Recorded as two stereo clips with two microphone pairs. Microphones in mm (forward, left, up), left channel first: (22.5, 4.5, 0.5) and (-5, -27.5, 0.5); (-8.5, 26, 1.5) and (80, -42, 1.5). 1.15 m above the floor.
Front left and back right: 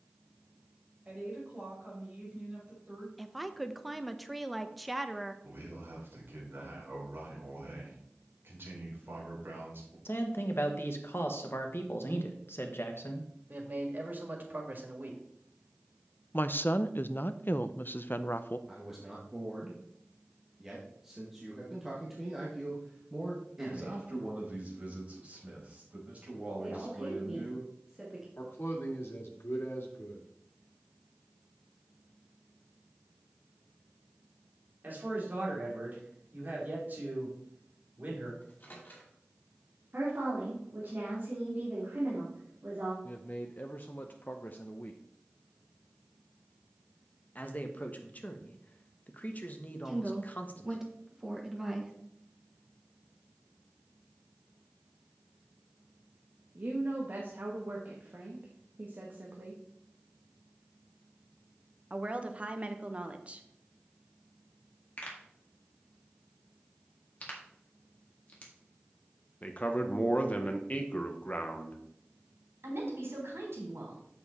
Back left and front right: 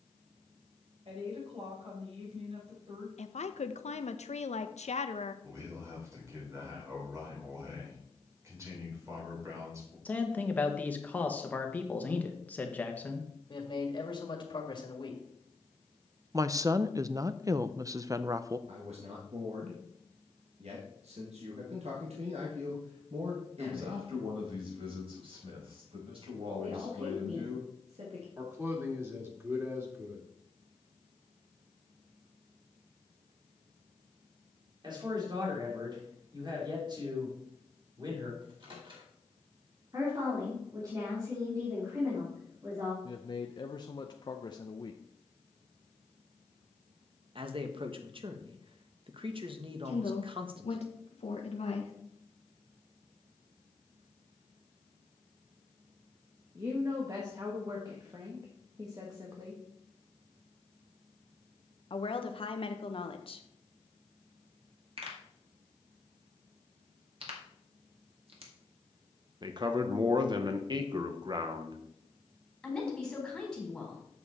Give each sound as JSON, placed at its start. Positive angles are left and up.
{"t": 1.1, "sound": "a woman speaking", "azimuth_deg": -65, "distance_m": 5.5}
{"t": 3.2, "sound": "a woman speaking", "azimuth_deg": 140, "distance_m": 0.7}
{"t": 5.4, "sound": "a man speaking", "azimuth_deg": -100, "distance_m": 3.5}
{"t": 10.1, "sound": "a man speaking", "azimuth_deg": 65, "distance_m": 1.2}
{"t": 13.5, "sound": "a man speaking", "azimuth_deg": -170, "distance_m": 2.0}
{"t": 16.3, "sound": "a woman speaking", "azimuth_deg": 15, "distance_m": 0.5}
{"t": 18.7, "sound": "a man speaking", "azimuth_deg": -45, "distance_m": 1.7}
{"t": 23.6, "sound": "a man speaking", "azimuth_deg": -75, "distance_m": 5.0}
{"t": 26.6, "sound": "a woman speaking", "azimuth_deg": -50, "distance_m": 2.0}
{"t": 28.4, "sound": "a man speaking", "azimuth_deg": 30, "distance_m": 2.0}
{"t": 34.8, "sound": "a man speaking", "azimuth_deg": -85, "distance_m": 3.0}
{"t": 38.4, "sound": "a microwave", "azimuth_deg": 5, "distance_m": 2.5}
{"t": 39.9, "sound": "a woman speaking", "azimuth_deg": -95, "distance_m": 3.0}
{"t": 43.0, "sound": "a man speaking", "azimuth_deg": 90, "distance_m": 0.6}
{"t": 47.4, "sound": "a man speaking", "azimuth_deg": 0, "distance_m": 1.1}
{"t": 49.9, "sound": "a woman speaking", "azimuth_deg": 150, "distance_m": 1.2}
{"t": 56.5, "sound": "a woman speaking", "azimuth_deg": -95, "distance_m": 1.3}
{"t": 61.9, "sound": "a woman speaking", "azimuth_deg": 175, "distance_m": 1.0}
{"t": 65.0, "sound": "a pop", "azimuth_deg": -5, "distance_m": 2.0}
{"t": 69.4, "sound": "a man speaking", "azimuth_deg": 0, "distance_m": 1.1}
{"t": 72.6, "sound": "a woman speaking", "azimuth_deg": -135, "distance_m": 4.0}